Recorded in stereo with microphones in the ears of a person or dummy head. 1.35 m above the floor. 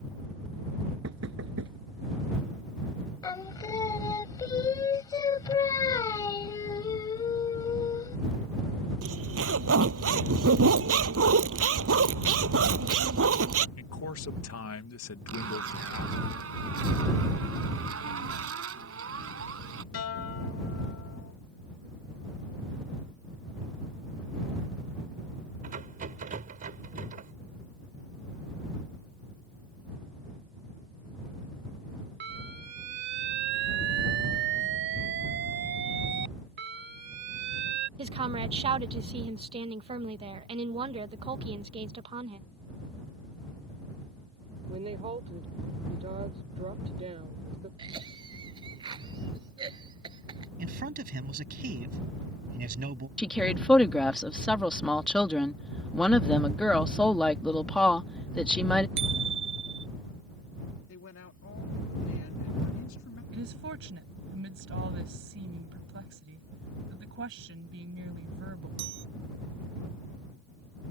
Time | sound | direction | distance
1.0 | knocking | 70° right (ahead or behind) | ?
3.2 | singing | 25° left (ahead or behind) | ?
9.0 | a zipper | 75° right (ahead or behind) | ?
13.8 | a man speaking | 85° left | ?
15.3 | a zipper | 80° right | ?
19.9 | a guitar | 80° left | ?
25.6 | a rattle | 50° right (ahead or behind) | ?
32.2 | an alarm | 60° right (ahead or behind) | ?
38.0 | a woman speaking | 35° right (ahead or behind) | ?
44.7 | a woman speaking | 40° right (ahead or behind) | ?
47.8 | a cough | 25° right (ahead or behind) | ?
50.6 | a man speaking | 50° right (ahead or behind) | ?
53.2 | a woman speaking | centre (ahead or behind) | ?
59.0 | a bicycle bell | 65° right (ahead or behind) | ?
60.9 | a woman speaking | 80° left | ?
63.3 | a woman speaking | 70° right (ahead or behind) | ?
68.8 | a chime | 70° right (ahead or behind) | ?